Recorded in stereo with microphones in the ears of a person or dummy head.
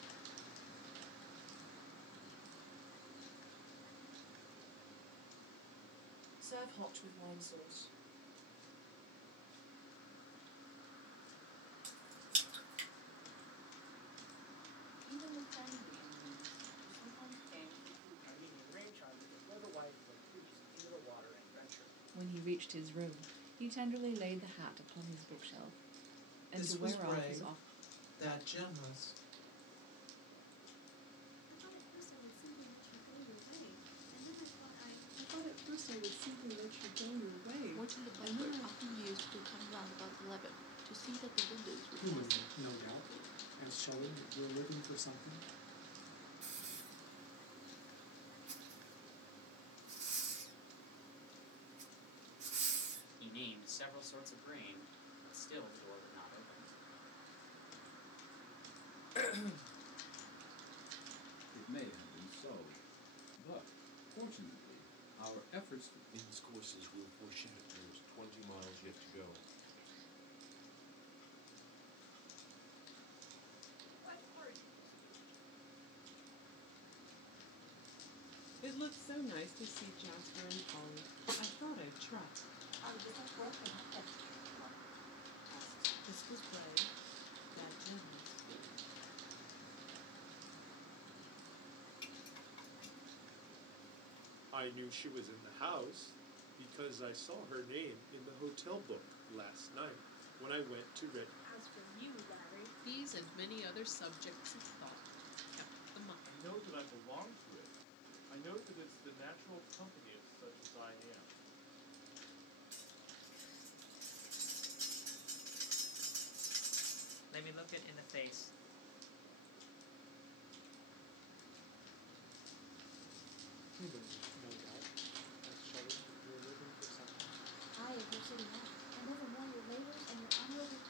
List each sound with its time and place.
6.4 s a woman speaking: 40° right (ahead or behind), 1.9 m
11.8 s a crack: 35° right (ahead or behind), 1.6 m
15.1 s a woman speaking: 5° right (ahead or behind), 2.5 m
18.2 s a man speaking: 45° right (ahead or behind), 1.7 m
22.1 s a woman speaking: 40° right (ahead or behind), 0.6 m
26.6 s a woman speaking: 60° left (ahead or behind), 1.8 m
31.5 s a woman speaking: 60° left (ahead or behind), 1.4 m
35.2 s a woman speaking: 35° right (ahead or behind), 0.8 m
37.7 s a woman speaking: centre (ahead or behind), 0.5 m
42.0 s a man speaking: 60° left (ahead or behind), 1.4 m
46.4 s a hiss: 30° right (ahead or behind), 0.9 m
53.2 s a man speaking: 55° left (ahead or behind), 1.7 m
59.1 s throat clearing: 30° left (ahead or behind), 0.5 m
61.5 s a man speaking: 50° left (ahead or behind), 0.6 m
66.1 s a man speaking: 25° right (ahead or behind), 0.7 m
67.7 s a man speaking: 35° left (ahead or behind), 1.4 m
74.0 s a man speaking: 50° left (ahead or behind), 1.1 m
78.6 s a woman speaking: 30° left (ahead or behind), 0.6 m
81.3 s a snare drum: 20° left (ahead or behind), 1.6 m
82.8 s a woman speaking: centre (ahead or behind), 2.5 m
86.1 s a woman speaking: 80° left, 0.8 m
92.0 s a rattle: 30° left (ahead or behind), 1.0 m
94.5 s a woman speaking: 25° right (ahead or behind), 0.6 m
101.4 s a woman speaking: 60° left (ahead or behind), 1.1 m
102.8 s a woman speaking: 55° left (ahead or behind), 0.7 m
106.2 s a man speaking: 10° left (ahead or behind), 1.1 m
112.7 s cutlery clinking: 15° right (ahead or behind), 2.5 m
117.3 s a man speaking: 70° left (ahead or behind), 0.6 m
123.8 s a man speaking: 5° left (ahead or behind), 0.7 m
127.8 s a woman speaking: 20° left (ahead or behind), 0.8 m